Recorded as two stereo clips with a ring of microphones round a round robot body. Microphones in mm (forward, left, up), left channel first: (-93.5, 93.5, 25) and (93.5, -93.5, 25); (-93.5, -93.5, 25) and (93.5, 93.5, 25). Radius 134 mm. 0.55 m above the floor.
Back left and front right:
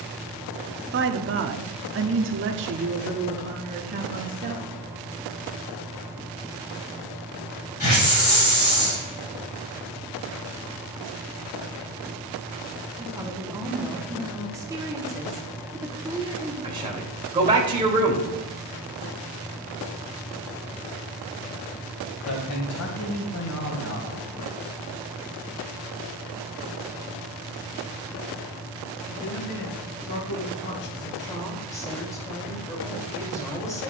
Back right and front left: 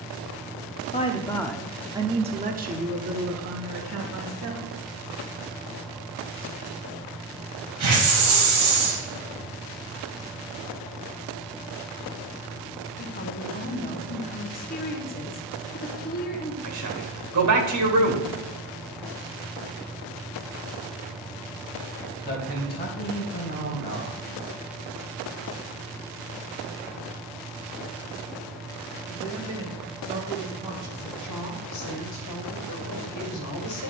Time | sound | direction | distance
0.9 | a woman speaking | 75° right | 1.0 m
7.8 | a hiss | 70° left | 3.5 m
13.0 | a woman speaking | 115° right | 1.4 m
16.6 | a man speaking | 30° left | 2.5 m
22.2 | a man speaking | 170° left | 2.5 m
29.1 | a man speaking | 120° left | 3 m
31.2 | a woman speaking | 145° right | 2.5 m